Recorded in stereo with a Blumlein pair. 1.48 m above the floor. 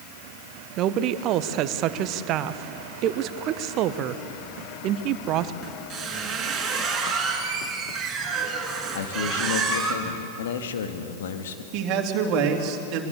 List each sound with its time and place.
0.8 s a woman speaking: 35° right, 1.0 m
5.6 s a squeak: 20° right, 4 m
8.9 s a man speaking: 60° left, 2 m
11.7 s a man speaking: 40° right, 3 m